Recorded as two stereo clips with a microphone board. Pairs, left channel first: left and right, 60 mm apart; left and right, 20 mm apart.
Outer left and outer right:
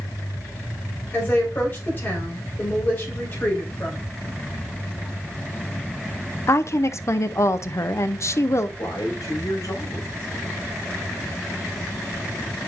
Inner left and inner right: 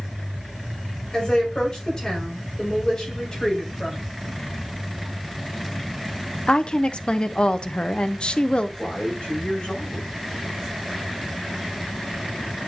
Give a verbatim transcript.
As they approached the town, the militia retreated from it. I can explain it all to her, and she will. Why, two years old.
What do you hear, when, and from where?
1.1 s a woman speaking: 35° left (ahead or behind), 5.5 m
6.5 s a woman speaking: 55° left (ahead or behind), 0.6 m
8.8 s a man speaking: 60° left (ahead or behind), 6 m